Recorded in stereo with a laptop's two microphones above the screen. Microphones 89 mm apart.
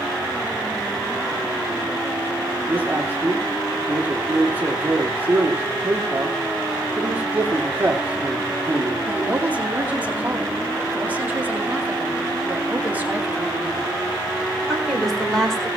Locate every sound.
2.7 s a man speaking: 20° right (ahead or behind), 3 m
9.1 s a woman speaking: 20° right (ahead or behind), 2.5 m
14.7 s a woman speaking: 5° left (ahead or behind), 3.5 m